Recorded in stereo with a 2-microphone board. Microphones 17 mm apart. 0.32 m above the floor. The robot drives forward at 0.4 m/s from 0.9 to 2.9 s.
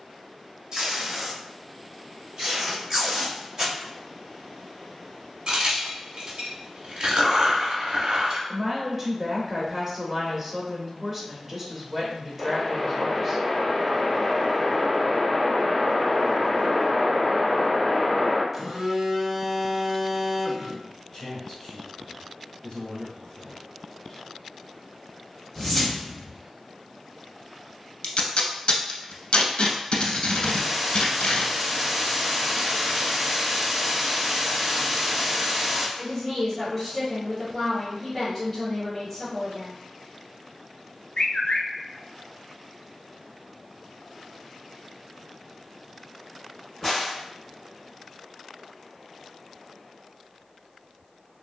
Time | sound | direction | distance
0.7 | tape being pulled | 40° right (ahead or behind) | 1.1 m
5.5 | a crack | 70° right (ahead or behind) | 0.9 m
8.5 | a woman speaking | 20° right (ahead or behind) | 0.9 m
12.4 | a whoosh | 15° left (ahead or behind) | 1.5 m
18.5 | a phone buzzing | 20° right (ahead or behind) | 0.7 m
21.1 | a man speaking | 35° left (ahead or behind) | 1.4 m
25.6 | a whoosh | 5° left (ahead or behind) | 1.2 m
28.0 | tape being pulled | 85° left | 0.8 m
30.4 | a hiss | 25° right (ahead or behind) | 0.7 m
36.0 | a woman speaking | centre (ahead or behind) | 1.2 m
41.2 | a bird | 65° left (ahead or behind) | 0.5 m
46.8 | a crack | 10° left (ahead or behind) | 1.1 m